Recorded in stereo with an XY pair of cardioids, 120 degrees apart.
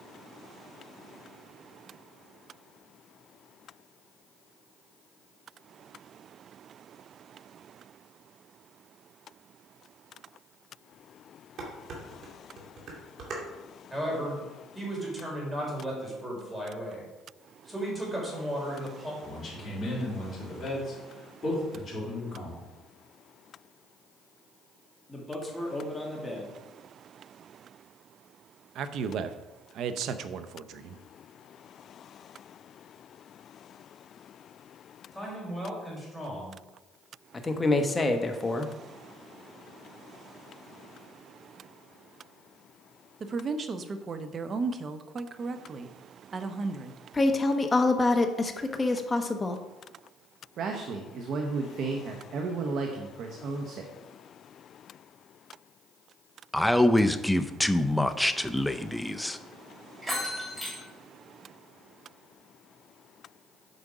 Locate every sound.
11.6 s dishes clattering: 60° right, 2 m
13.9 s a man speaking: 15° right, 3.5 m
19.2 s a man speaking: 25° left, 4 m
25.1 s a man speaking: 10° left, 2 m
28.8 s a man speaking: 65° right, 0.7 m
35.1 s a man speaking: 10° right, 4 m
37.3 s a man speaking: 20° left, 1.0 m
43.2 s a woman speaking: 35° right, 0.8 m
47.1 s a woman speaking: 20° left, 1.0 m
50.6 s a man speaking: 60° right, 1.0 m
56.5 s a man speaking: straight ahead, 0.5 m
60.0 s a bell: 20° right, 3.5 m